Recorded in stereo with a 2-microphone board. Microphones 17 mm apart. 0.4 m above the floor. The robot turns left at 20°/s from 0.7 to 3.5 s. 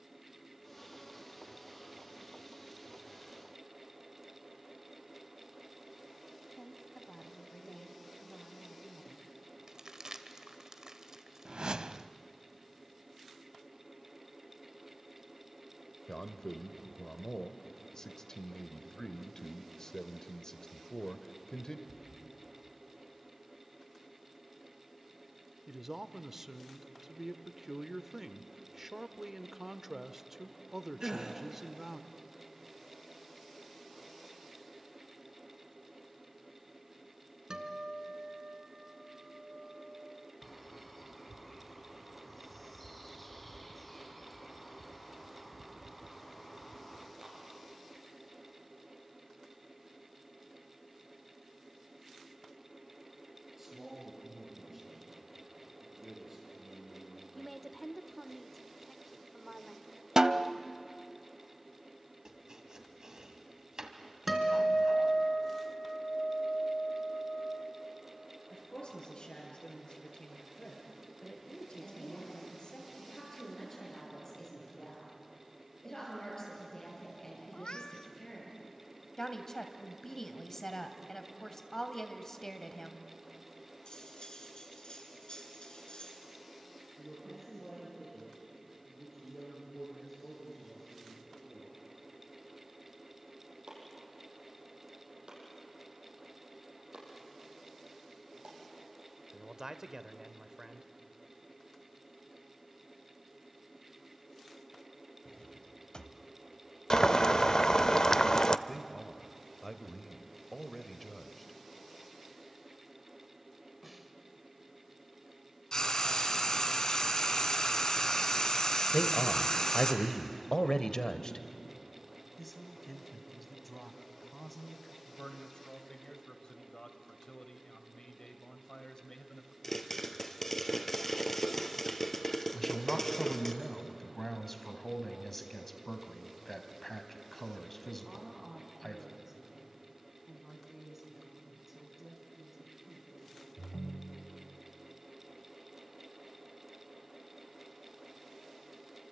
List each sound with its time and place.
6.6 s a woman speaking: 30° left (ahead or behind), 2.5 m
9.7 s crumpling: 45° right (ahead or behind), 1.5 m
11.4 s a whoosh: 70° right (ahead or behind), 0.5 m
16.1 s a man speaking: 40° left (ahead or behind), 1.3 m
21.9 s a door slam: 25° left (ahead or behind), 7.5 m
25.7 s a man speaking: 20° right (ahead or behind), 0.8 m
31.0 s a gasp: 50° right (ahead or behind), 4 m
37.5 s a guitar: 55° right (ahead or behind), 2.5 m
40.4 s a bird: 5° left (ahead or behind), 3 m
47.2 s a clap: 45° right (ahead or behind), 7 m
53.6 s a man speaking: 20° right (ahead or behind), 8.5 m
57.3 s a woman speaking: 10° left (ahead or behind), 1.0 m
60.2 s a snare drum: 45° right (ahead or behind), 0.7 m
62.2 s chopping: 40° right (ahead or behind), 2 m
64.3 s a guitar: 5° right (ahead or behind), 3.5 m
68.5 s a woman speaking: 80° left, 7.5 m
71.8 s a woman speaking: 30° left (ahead or behind), 9.5 m
77.5 s a cat meowing: 70° left (ahead or behind), 0.6 m
79.2 s a woman speaking: 25° left (ahead or behind), 2 m
83.8 s cutlery clinking: 80° left, 3.5 m
87.0 s a woman speaking: centre (ahead or behind), 6.5 m
93.7 s chopping: 85° right, 6.5 m
99.3 s a man speaking: 30° right (ahead or behind), 1.0 m
105.2 s a drawer: 65° left (ahead or behind), 1.4 m
106.9 s boiling: 50° left (ahead or behind), 0.6 m
108.7 s a man speaking: 10° left (ahead or behind), 1.3 m
113.8 s a snare drum: 10° right (ahead or behind), 1.8 m
115.7 s frying: 40° left (ahead or behind), 2 m
118.9 s a man speaking: 55° left (ahead or behind), 1.4 m
122.4 s a man speaking: centre (ahead or behind), 2.5 m
125.0 s a man speaking: 55° left (ahead or behind), 1.8 m
129.6 s a pop: 25° left (ahead or behind), 1.8 m
132.5 s a man speaking: 15° left (ahead or behind), 2.5 m
138.1 s a woman speaking: 25° right (ahead or behind), 4 m
143.6 s a ringtone: centre (ahead or behind), 0.8 m